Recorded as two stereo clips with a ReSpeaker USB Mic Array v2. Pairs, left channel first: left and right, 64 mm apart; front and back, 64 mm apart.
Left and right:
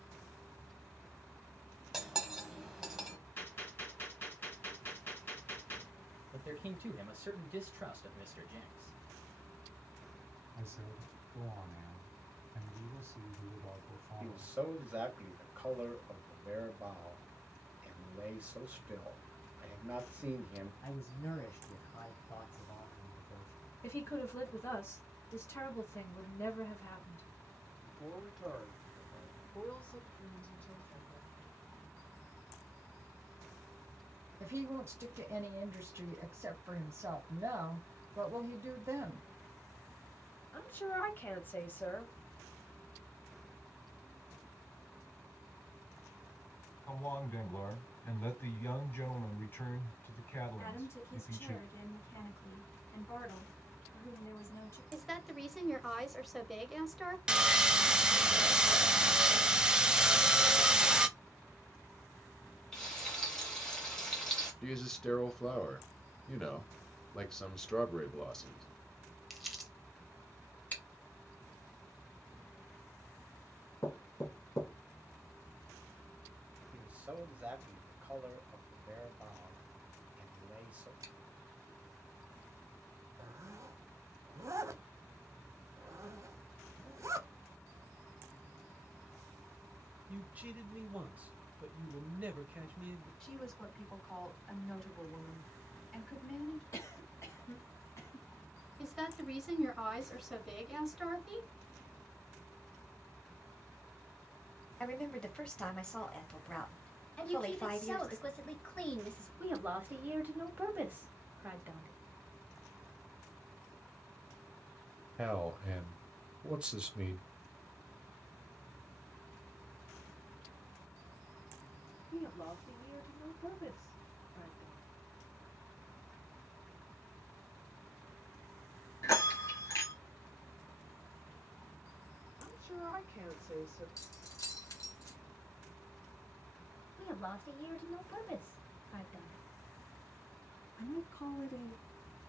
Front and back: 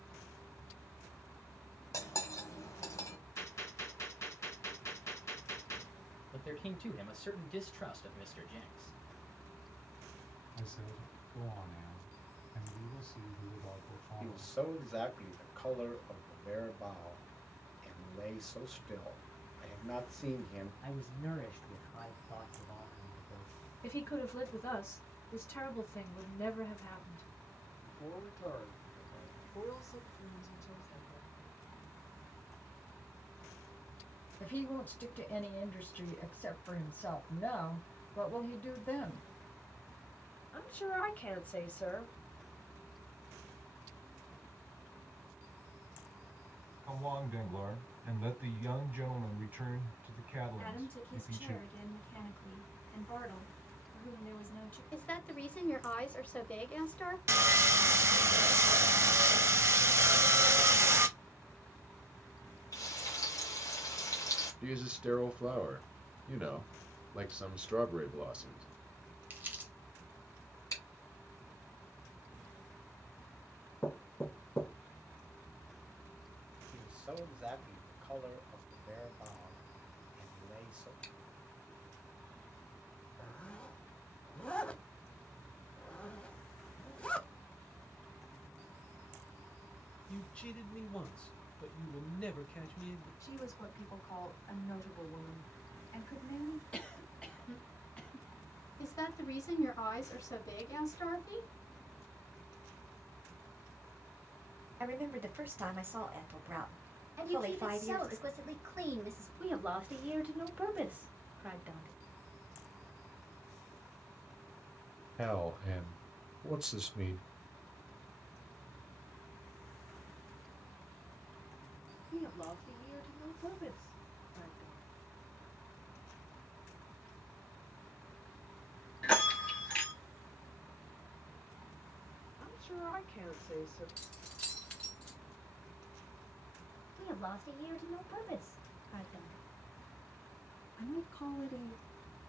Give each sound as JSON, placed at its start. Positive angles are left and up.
{"t": 1.9, "sound": "cutlery clinking", "azimuth_deg": -10, "distance_m": 1.2}
{"t": 3.4, "sound": "a gunshot", "azimuth_deg": 35, "distance_m": 2.0}
{"t": 6.3, "sound": "a man speaking", "azimuth_deg": -75, "distance_m": 1.2}
{"t": 10.5, "sound": "a man speaking", "azimuth_deg": -65, "distance_m": 2.0}
{"t": 14.2, "sound": "a man speaking", "azimuth_deg": -80, "distance_m": 1.5}
{"t": 20.8, "sound": "a man speaking", "azimuth_deg": 60, "distance_m": 1.3}
{"t": 23.8, "sound": "a woman speaking", "azimuth_deg": 45, "distance_m": 2.5}
{"t": 27.8, "sound": "a man speaking", "azimuth_deg": -5, "distance_m": 2.0}
{"t": 29.5, "sound": "a woman speaking", "azimuth_deg": 25, "distance_m": 2.5}
{"t": 34.4, "sound": "a woman speaking", "azimuth_deg": -55, "distance_m": 1.7}
{"t": 40.5, "sound": "a woman speaking", "azimuth_deg": 50, "distance_m": 1.4}
{"t": 46.8, "sound": "a man speaking", "azimuth_deg": 130, "distance_m": 2.5}
{"t": 50.6, "sound": "a woman speaking", "azimuth_deg": 60, "distance_m": 3.0}
{"t": 54.9, "sound": "a woman speaking", "azimuth_deg": 0, "distance_m": 1.0}
{"t": 57.3, "sound": "sawing", "azimuth_deg": -165, "distance_m": 0.6}
{"t": 62.7, "sound": "frying", "azimuth_deg": 10, "distance_m": 2.0}
{"t": 64.6, "sound": "a man speaking", "azimuth_deg": 155, "distance_m": 0.9}
{"t": 69.3, "sound": "crumpling", "azimuth_deg": 180, "distance_m": 1.4}
{"t": 70.7, "sound": "chewing", "azimuth_deg": 25, "distance_m": 2.5}
{"t": 73.8, "sound": "knocking", "azimuth_deg": 65, "distance_m": 2.0}
{"t": 76.7, "sound": "a man speaking", "azimuth_deg": -130, "distance_m": 1.1}
{"t": 81.0, "sound": "chewing", "azimuth_deg": -75, "distance_m": 1.5}
{"t": 83.2, "sound": "a zipper", "azimuth_deg": -70, "distance_m": 0.6}
{"t": 90.1, "sound": "a man speaking", "azimuth_deg": -55, "distance_m": 1.0}
{"t": 93.2, "sound": "a woman speaking", "azimuth_deg": 10, "distance_m": 3.0}
{"t": 96.7, "sound": "a cough", "azimuth_deg": 70, "distance_m": 1.8}
{"t": 98.8, "sound": "a woman speaking", "azimuth_deg": 0, "distance_m": 2.5}
{"t": 104.8, "sound": "a woman speaking", "azimuth_deg": 155, "distance_m": 1.3}
{"t": 107.2, "sound": "a woman speaking", "azimuth_deg": 155, "distance_m": 1.7}
{"t": 109.4, "sound": "a woman speaking", "azimuth_deg": -130, "distance_m": 1.1}
{"t": 115.2, "sound": "a man speaking", "azimuth_deg": -115, "distance_m": 1.0}
{"t": 122.1, "sound": "a woman speaking", "azimuth_deg": 70, "distance_m": 3.0}
{"t": 129.0, "sound": "a bell", "azimuth_deg": 70, "distance_m": 1.5}
{"t": 132.4, "sound": "a woman speaking", "azimuth_deg": -75, "distance_m": 1.6}
{"t": 134.0, "sound": "keys jangling", "azimuth_deg": 70, "distance_m": 2.0}
{"t": 137.0, "sound": "a woman speaking", "azimuth_deg": 35, "distance_m": 2.5}
{"t": 140.8, "sound": "a woman speaking", "azimuth_deg": 50, "distance_m": 3.0}